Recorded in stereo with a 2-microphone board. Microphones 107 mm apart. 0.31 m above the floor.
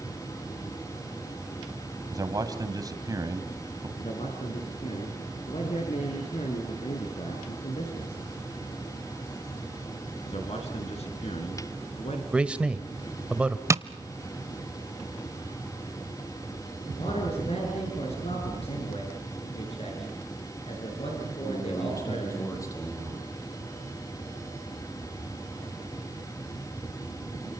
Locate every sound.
2.1 s a man speaking: 35° right (ahead or behind), 2.5 m
4.0 s a man speaking: 70° left (ahead or behind), 4.5 m
10.2 s a man speaking: 75° left (ahead or behind), 4 m
12.3 s a man speaking: 10° right (ahead or behind), 1.4 m
13.7 s tapping: 30° right (ahead or behind), 0.7 m
16.9 s a man speaking: 70° left (ahead or behind), 6 m
21.4 s a man speaking: 30° left (ahead or behind), 8.5 m